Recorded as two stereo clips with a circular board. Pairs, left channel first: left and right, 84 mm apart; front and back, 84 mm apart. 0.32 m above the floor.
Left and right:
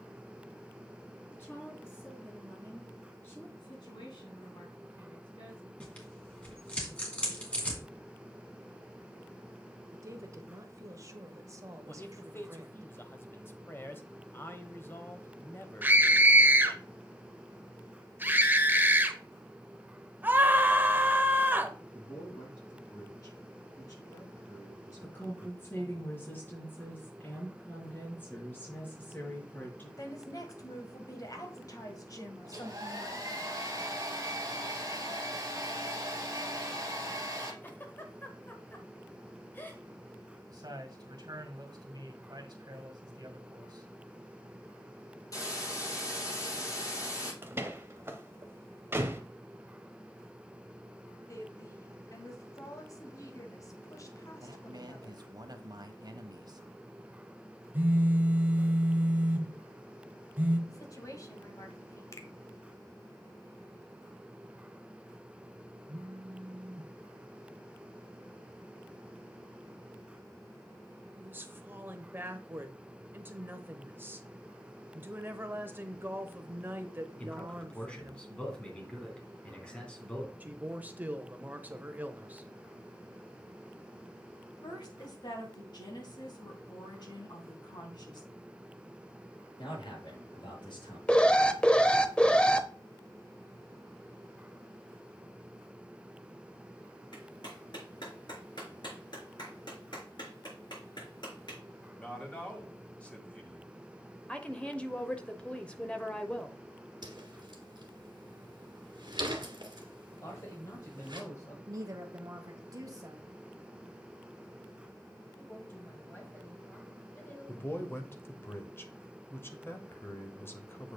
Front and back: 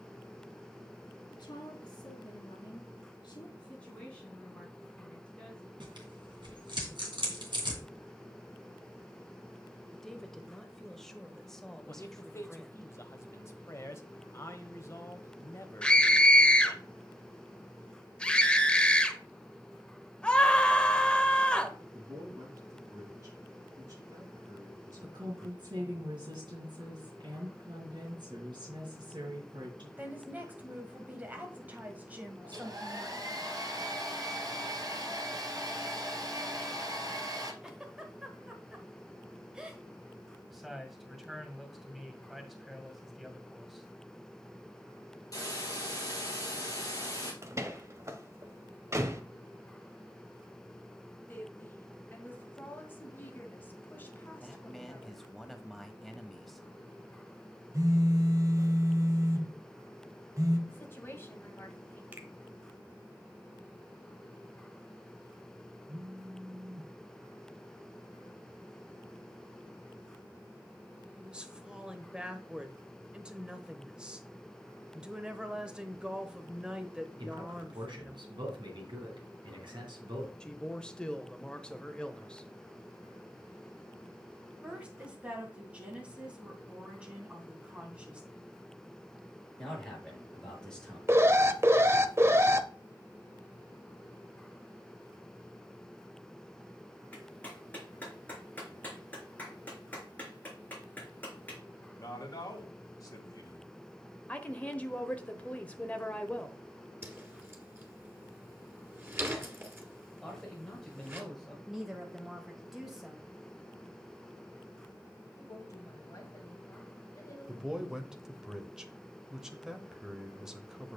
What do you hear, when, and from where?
1.3 s a woman speaking: 30° left, 3 m
3.6 s a woman speaking: 75° left, 4 m
5.8 s tearing paper: 165° left, 2.5 m
9.9 s a woman speaking: 85° right, 1.1 m
11.9 s a man speaking: 40° left, 1.2 m
15.8 s a scream: 60° right, 1.0 m
21.9 s a man speaking: 135° left, 5 m
25.0 s a woman speaking: 155° left, 4.5 m
30.0 s a woman speaking: 115° left, 1.8 m
32.4 s a hair dryer: 135° right, 1.7 m
37.6 s a giggle: 110° left, 1.5 m
40.5 s a man speaking: 95° right, 2 m
45.3 s a hiss: 45° left, 3.5 m
47.4 s a door slam: 140° right, 0.9 m
51.3 s a woman speaking: 60° left, 1.3 m
54.4 s a man speaking: 90° right, 1.3 m
57.7 s a phone buzzing: 150° right, 1.1 m
60.7 s a woman speaking: 55° left, 1.6 m
62.1 s a finger snap: 120° left, 1.0 m
65.9 s a phone buzzing: 165° right, 1.1 m
71.2 s a woman speaking: 115° right, 1.0 m
77.2 s a man speaking: 165° left, 2.5 m
80.4 s a man speaking: 60° right, 0.9 m
84.6 s a woman speaking: 105° left, 3 m
89.6 s a man speaking: 80° left, 6 m
91.1 s an alarm: 160° left, 0.7 m
97.1 s a clap: 70° left, 4.5 m
101.9 s a man speaking: 20° left, 2 m
104.3 s a woman speaking: 40° left, 0.9 m
107.0 s a whoosh: 115° right, 2 m
110.2 s a man speaking: 80° left, 1.8 m
111.7 s a woman speaking: 95° right, 1.2 m
115.4 s a woman speaking: 35° left, 2.5 m
117.5 s a man speaking: 105° left, 1.1 m